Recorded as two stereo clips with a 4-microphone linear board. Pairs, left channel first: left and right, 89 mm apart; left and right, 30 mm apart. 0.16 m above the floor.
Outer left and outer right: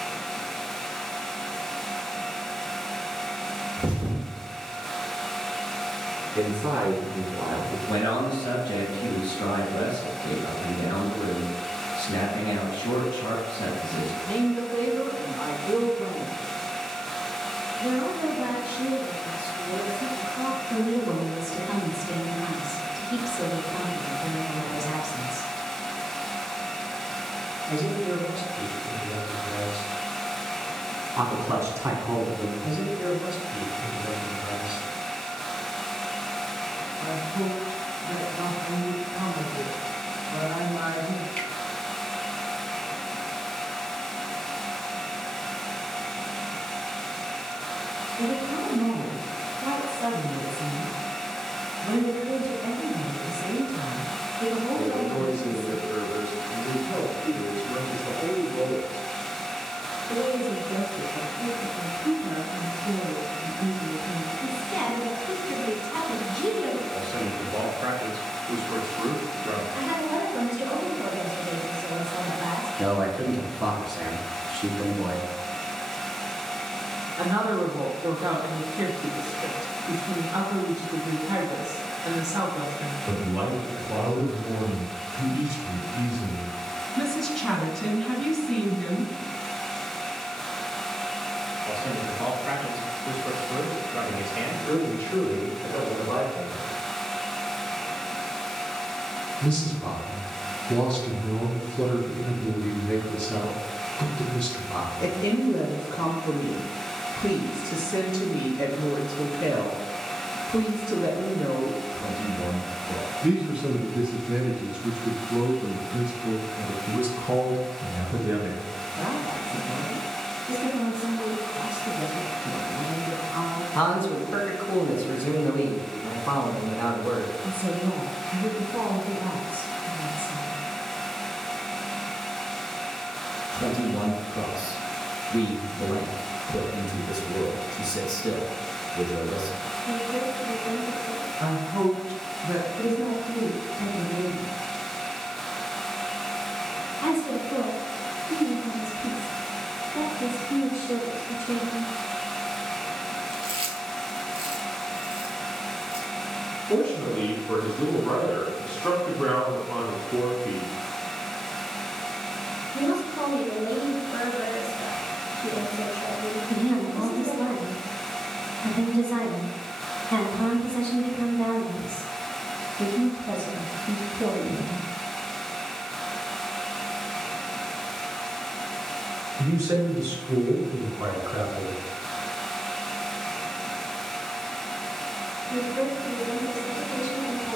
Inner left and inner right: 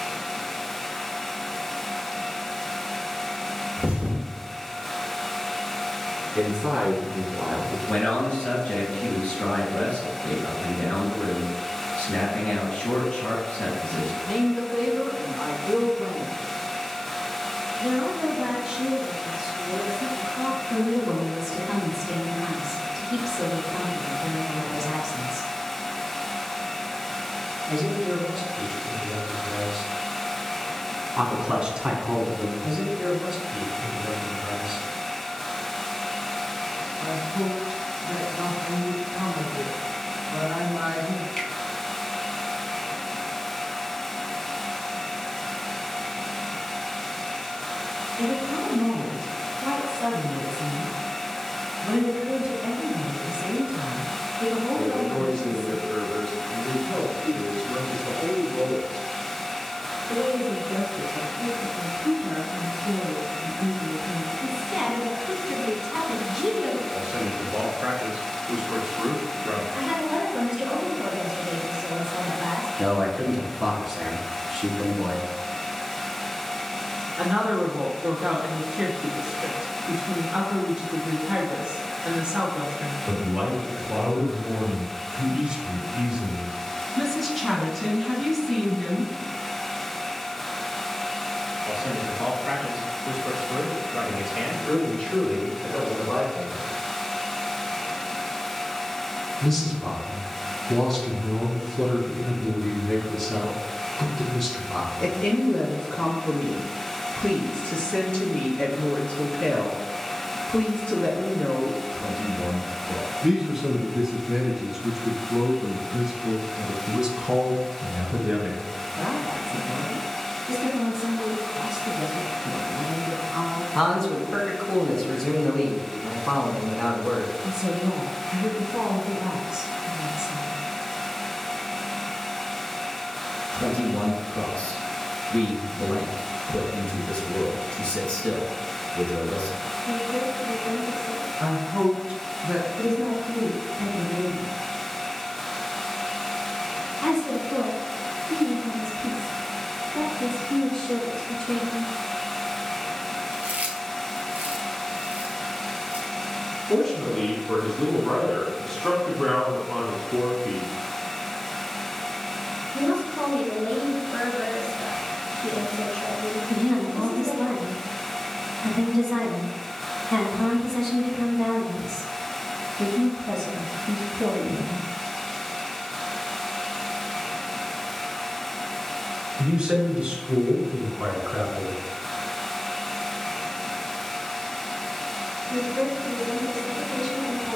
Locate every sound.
3.8 s a thud: 65° right (ahead or behind), 1.4 m
6.3 s a man speaking: 20° right (ahead or behind), 1.0 m
7.9 s a man speaking: 60° left (ahead or behind), 1.9 m
14.2 s a woman speaking: 20° left (ahead or behind), 1.6 m
17.7 s a woman speaking: 20° right (ahead or behind), 1.1 m
20.7 s a woman speaking: centre (ahead or behind), 1.5 m
27.7 s a man speaking: 15° left (ahead or behind), 1.3 m
31.2 s a man speaking: 35° right (ahead or behind), 1.2 m
32.6 s a man speaking: 5° right (ahead or behind), 1.5 m
37.0 s a woman speaking: 30° right (ahead or behind), 1.7 m
41.4 s a finger snap: 15° left (ahead or behind), 1.5 m
48.2 s a woman speaking: 40° right (ahead or behind), 2 m
54.8 s a man speaking: 30° left (ahead or behind), 1.8 m
60.1 s a woman speaking: 35° right (ahead or behind), 2 m
64.4 s a woman speaking: 5° left (ahead or behind), 1.5 m
66.9 s a man speaking: 50° right (ahead or behind), 1.5 m
69.7 s a woman speaking: 25° right (ahead or behind), 1.8 m
72.8 s a man speaking: centre (ahead or behind), 1.4 m
77.2 s a woman speaking: 45° right (ahead or behind), 1.5 m
83.1 s a man speaking: 10° right (ahead or behind), 2 m
87.0 s a woman speaking: 5° left (ahead or behind), 1.3 m
91.7 s a man speaking: centre (ahead or behind), 1.5 m
94.6 s a man speaking: 30° left (ahead or behind), 1.7 m
99.4 s a man speaking: 15° left (ahead or behind), 1.2 m
105.0 s a woman speaking: 50° left (ahead or behind), 2 m
111.9 s a man speaking: 5° left (ahead or behind), 1.7 m
113.2 s a man speaking: 10° right (ahead or behind), 1.2 m
116.9 s a man speaking: 25° right (ahead or behind), 1.2 m
119.0 s a man speaking: 10° right (ahead or behind), 1.4 m
123.8 s a man speaking: 20° left (ahead or behind), 1.1 m
127.4 s a woman speaking: 20° right (ahead or behind), 1.1 m
133.5 s a man speaking: 50° left (ahead or behind), 1.6 m
139.9 s a woman speaking: 15° right (ahead or behind), 1.6 m
141.4 s a woman speaking: 35° right (ahead or behind), 1.3 m
142.8 s a woman speaking: 35° left (ahead or behind), 1.3 m
147.0 s a woman speaking: 30° left (ahead or behind), 1.4 m
153.3 s chewing: 75° right (ahead or behind), 0.8 m
156.7 s a man speaking: 15° left (ahead or behind), 1.1 m
162.7 s a woman speaking: 40° left (ahead or behind), 1.7 m
166.5 s a woman speaking: 15° left (ahead or behind), 1.5 m
172.8 s a woman speaking: 15° left (ahead or behind), 1.7 m
179.4 s a man speaking: 40° right (ahead or behind), 2 m
185.5 s a woman speaking: 25° left (ahead or behind), 1.8 m